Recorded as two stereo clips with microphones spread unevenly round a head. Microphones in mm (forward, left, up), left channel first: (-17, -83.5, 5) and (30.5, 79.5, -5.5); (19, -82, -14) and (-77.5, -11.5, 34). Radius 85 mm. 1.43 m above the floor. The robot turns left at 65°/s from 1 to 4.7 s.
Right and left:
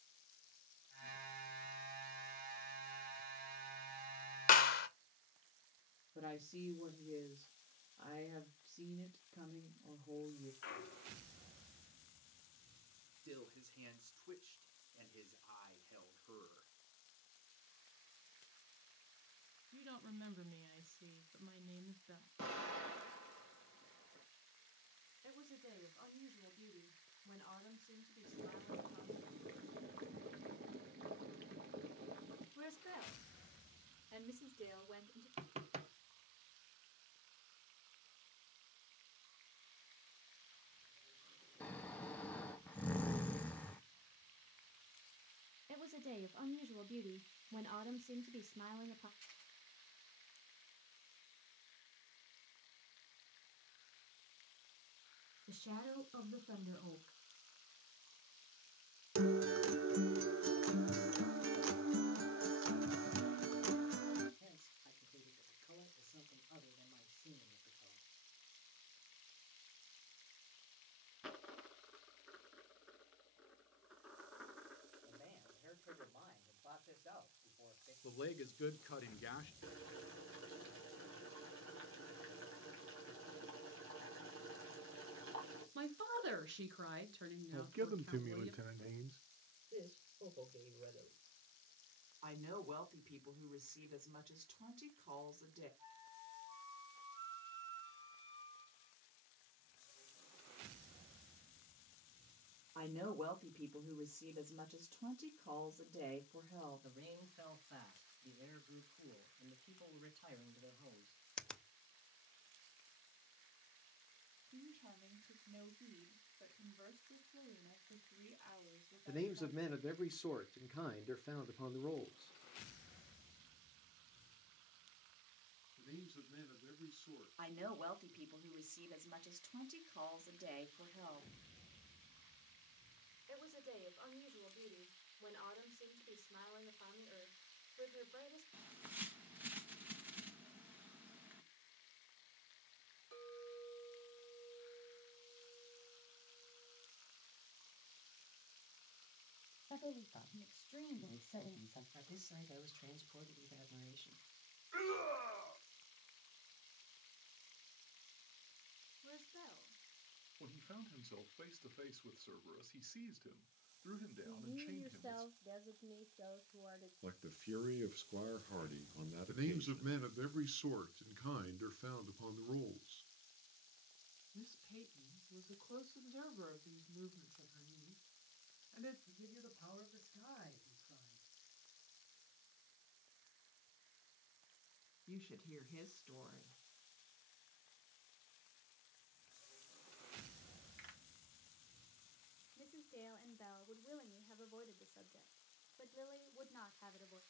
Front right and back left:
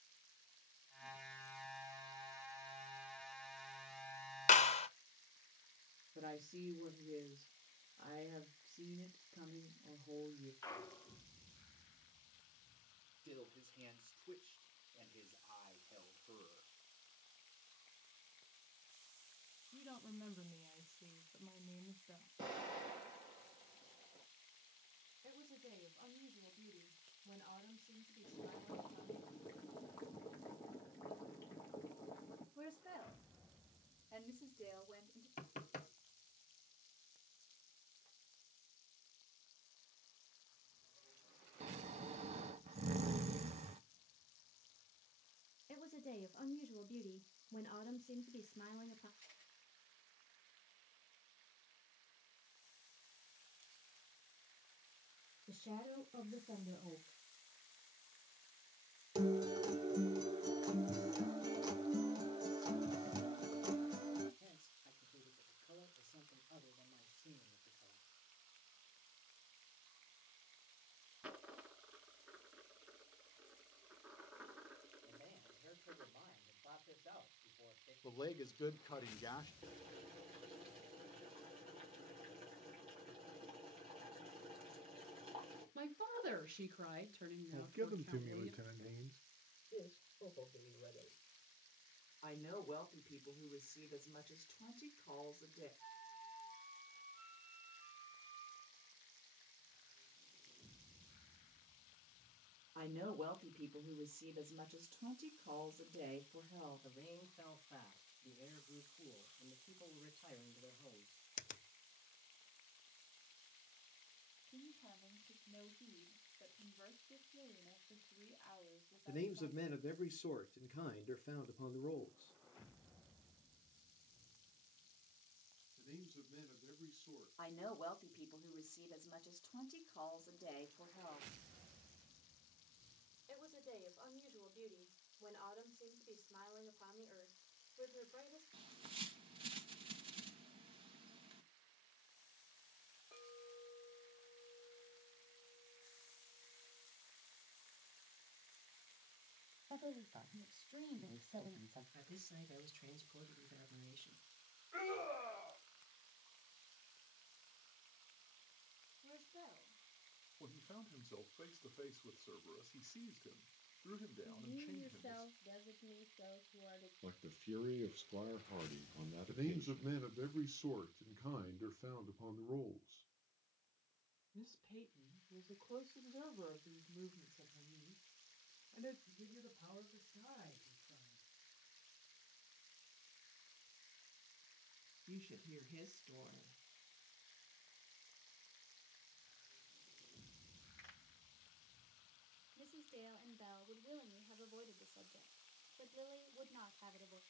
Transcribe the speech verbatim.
But I see what it is. I have seen it coming a whole year. Still, his hands twitched, and his eye held her. You don't remember me, I see, but my name is Belle. It was a day of unusual beauty, when autumn seemed to be smiling upon the earth. Where's Belle? And Missus Dale went into... It was a day of unusual beauty, when autumn seemed to be smiling upon... The shadow of the thunder oak. Hence, I concluded that the color is something other than my seeing of the color. The man, the hair-trigger mind, had thought this out before it... The leg is good cutting gash. My father, she cried, turning now. Oh, give them to me, Lieutenant Haynes. This Opal de Redo. I know wealthy people who receive as much as twenty calls a day. I know wealthy people who receive as much as twenty calls a day for help. The rain fell fast, the air grew cool, and the people were retiring to their homes. He having took no heed, but conversed with Florina for three hours. The names of men of every sort and kind are found upon the rolls. The names of men of every sort. I know wealthy people who receive as much as twenty calls a day for help. It was a day of unusual beauty, when autumn seemed to be smiling upon the earth with her brightest... I've always thought him extremely silly and sensitive. At his sight, I was transported with admiration. Where's Belle? When he found himself face to face with Cerberus, he seized him, threw him down, and chained him. You yourself designate those who are the... Like the fury of Squire Hardy on that occasion. The names of men of every sort and kind are found upon the rolls. Miss Peyton was a close observer of these movements of her niece. And it will give you the power of the sky, he cried. You should hear his story. Missus Dale and Belle would willingly have avoided the subject, but Lily would not have it avoided.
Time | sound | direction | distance
4.5 | a clap | 65° right | 0.9 m
6.2 | a woman speaking | 125° left | 1.9 m
10.6 | a clunk | 85° right | 0.7 m
13.2 | a man speaking | 85° left | 2.5 m
19.7 | a woman speaking | 55° left | 1.1 m
22.4 | an explosion | 80° left | 4.5 m
25.2 | a woman speaking | 100° left | 3 m
28.2 | boiling | 50° left | 1.3 m
32.5 | a woman speaking | 65° left | 4.5 m
35.4 | knocking | 20° left | 0.9 m
41.6 | snoring | 170° left | 0.6 m
45.7 | a woman speaking | 20° left | 0.9 m
49.2 | a camera shutter | 75° left | 4.5 m
55.5 | a woman speaking | 80° left | 1.3 m
59.1 | a guitar | 70° left | 0.8 m
64.4 | a man speaking | 110° left | 3.5 m
71.2 | a dropped coin | 165° left | 1.5 m
75.0 | a man speaking | 115° left | 4 m
78.0 | a man speaking | 85° right | 0.9 m
79.6 | boiling | 85° left | 3 m
85.8 | a woman speaking | 100° left | 1.8 m
87.5 | a man speaking | 105° left | 0.5 m
89.7 | a man speaking | 20° left | 4 m
92.2 | a woman speaking | 25° left | 4 m
95.8 | a flute | 115° left | 4 m
102.8 | a woman speaking | 125° left | 1.9 m
106.8 | a man speaking | 55° left | 3 m
111.4 | a finger snap | 20° right | 0.6 m
114.5 | a woman speaking | 40° left | 3 m
119.1 | a man speaking | 15° right | 0.9 m
125.8 | a man speaking | 95° left | 4.5 m
127.4 | a woman speaking | 30° left | 1.8 m
133.3 | a woman speaking | 60° left | 4.5 m
138.5 | a bird | 155° left | 0.9 m
143.1 | a clink | 65° left | 2.5 m
149.7 | a woman speaking | 170° right | 1.3 m
151.9 | a man speaking | 140° left | 3 m
154.7 | a scream | 60° left | 4.5 m
159.0 | a woman speaking | 90° left | 2 m
160.4 | a man speaking | 35° left | 1.9 m
164.2 | a woman speaking | 5° left | 0.8 m
167.0 | a man speaking | 110° left | 1.1 m
169.3 | a man speaking | 70° left | 0.9 m
174.3 | a woman speaking | 80° left | 4.5 m
179.1 | a man speaking | 100° left | 3 m
185.1 | a woman speaking | 160° left | 2.0 m
190.8 | a pop | 40° left | 3.5 m
192.6 | a woman speaking | 175° left | 1.2 m